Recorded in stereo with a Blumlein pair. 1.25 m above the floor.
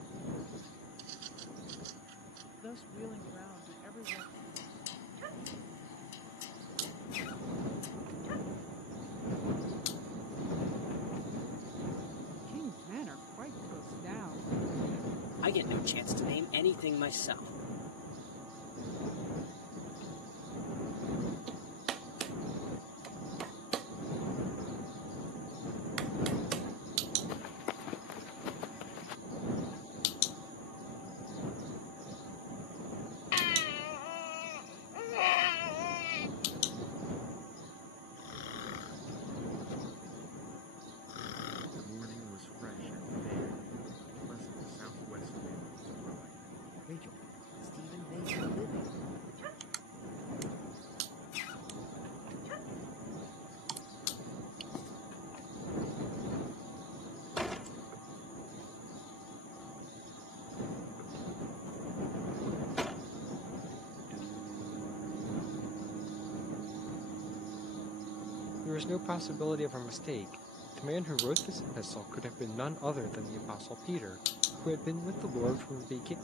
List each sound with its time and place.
1.0 s a bird: 50° right
2.6 s a woman speaking: 15° left
4.3 s knocking: 60° left
12.3 s a woman speaking: 25° right
15.4 s a man speaking: 65° left
21.5 s hammering: 25° right
27.3 s running footsteps: 40° left
33.3 s a baby crying: 50° left
38.2 s snoring: 55° left
41.8 s a man speaking: 10° right
46.9 s a man speaking: 20° left
49.6 s crushing: 20° right
54.8 s writing: 25° left
57.4 s a door slam: 5° left
64.1 s singing: 35° right
68.7 s a man speaking: 5° left